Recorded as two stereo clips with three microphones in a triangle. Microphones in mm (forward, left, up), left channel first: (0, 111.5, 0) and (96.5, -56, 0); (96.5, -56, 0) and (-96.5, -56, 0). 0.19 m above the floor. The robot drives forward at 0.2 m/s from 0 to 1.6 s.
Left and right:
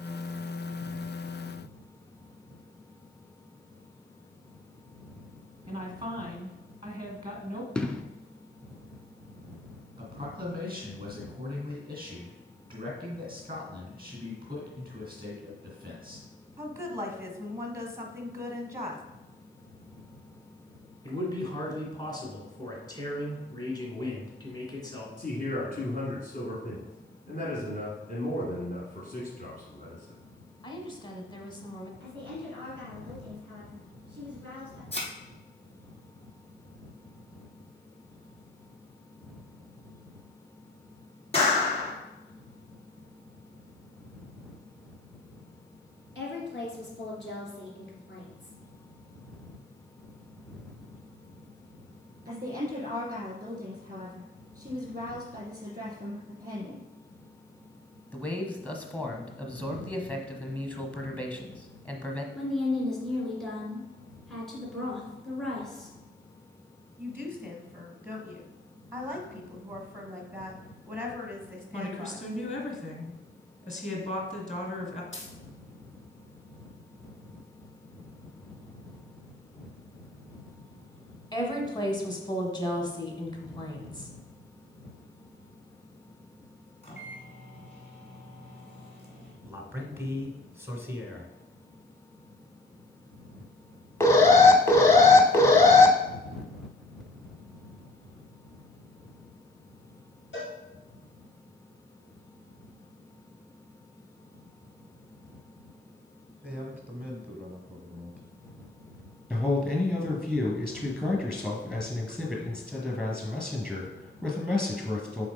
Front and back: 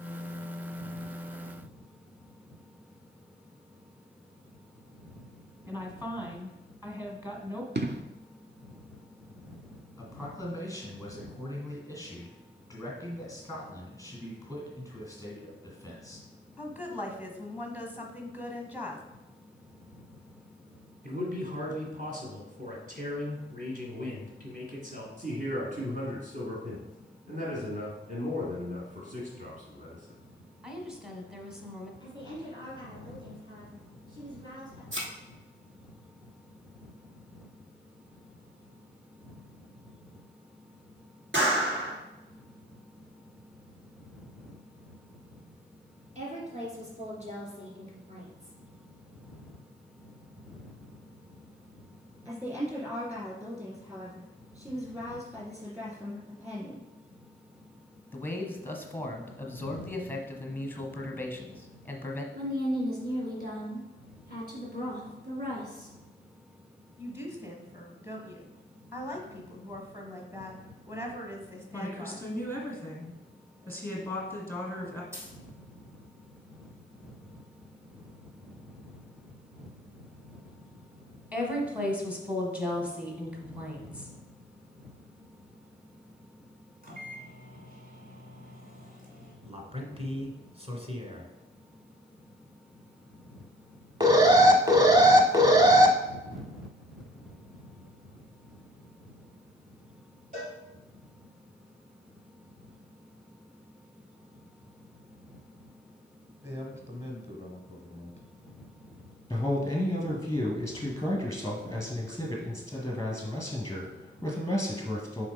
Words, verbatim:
And I find I have got no... A proclamation was accordingly issued, directing that Scotland should be put into a state of defense. How good life is when one does something good and just. It would be hardly possible for a tearing, raging wind to make itself... See, here are two hundred silver pins, and that is enough, and more than enough, for six drops of medicine. I understand that there was some woman... As they entered Argyle buildings, however, she was roused up... Every place was full of jealousy and complaints. As they entered Argyle buildings, however, she was roused by this address from her companion. The waves thus formed absorb the effect of the mutual perturbations and prevent... When the onion is nearly done, add to the broth the rice. You do stand firm, don't you? I like people who are firm like that, whatever it is they stand by. Monte Cristo knew everything, as he had bought the daughter of... Every place was full of jealousy and complaints. L'apprenti sorcière. To hold any other view is to regard yourself as an exhibit instead of as a messenger with a message worth fulfilling.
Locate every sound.
5.7 s a woman speaking: 110° right, 1.7 m
7.8 s an explosion: 155° right, 0.5 m
10.0 s a man speaking: 115° right, 2 m
16.6 s a woman speaking: 110° right, 1.2 m
21.0 s a man speaking: straight behind, 2 m
25.2 s a man speaking: 145° left, 1.8 m
30.6 s a woman speaking: 100° left, 1.2 m
32.0 s a woman speaking: 115° right, 1.8 m
34.9 s a thud: 175° left, 1.4 m
41.3 s a clap: straight behind, 3 m
46.1 s a woman speaking: 130° left, 2.5 m
52.2 s a woman speaking: 100° right, 3 m
58.1 s a man speaking: 55° left, 1.0 m
62.3 s a woman speaking: 155° right, 3 m
67.0 s a woman speaking: 120° right, 1.4 m
71.7 s a woman speaking: 75° left, 1.9 m
75.1 s a dropped coin: 105° left, 1.5 m
81.3 s a woman speaking: 110° left, 1.3 m
86.8 s a microwave: 165° left, 1.5 m
89.4 s a man speaking: 135° right, 1.4 m
94.0 s an alarm: 165° left, 0.8 m
100.3 s a cowbell: 135° left, 2.5 m
106.4 s a man speaking: 130° right, 1.4 m
109.3 s a man speaking: 40° left, 1.7 m